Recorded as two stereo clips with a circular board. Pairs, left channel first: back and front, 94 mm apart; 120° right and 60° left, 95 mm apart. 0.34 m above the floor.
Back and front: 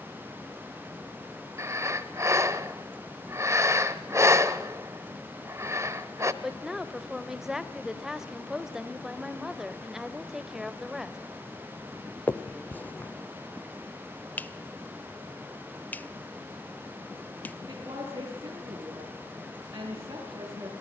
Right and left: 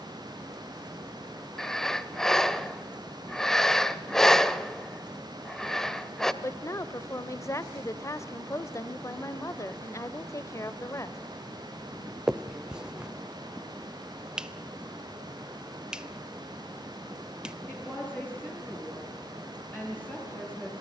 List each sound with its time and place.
1.6 s breathing: 35° right, 0.9 m
6.4 s a woman speaking: 85° right, 1.1 m
12.3 s a finger snap: 130° left, 0.8 m
17.7 s a woman speaking: 50° right, 5.5 m